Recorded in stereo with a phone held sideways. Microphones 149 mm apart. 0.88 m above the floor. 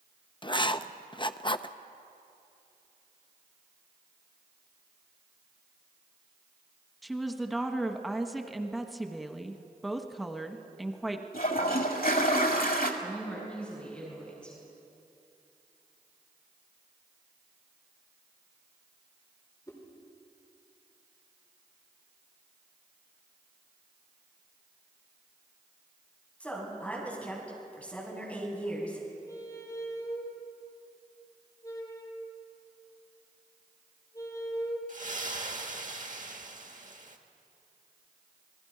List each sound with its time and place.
0.4 s writing: 30° left (ahead or behind), 0.5 m
7.0 s a woman speaking: centre (ahead or behind), 1.2 m
11.3 s a toilet flushing: 80° left, 1.8 m
13.0 s a woman speaking: 5° left (ahead or behind), 7.5 m
19.7 s a whoosh: 25° left (ahead or behind), 4 m
26.4 s a woman speaking: 10° left (ahead or behind), 6.5 m
29.3 s a squeak: 25° left (ahead or behind), 3 m
34.9 s a splash: 60° right (ahead or behind), 1.5 m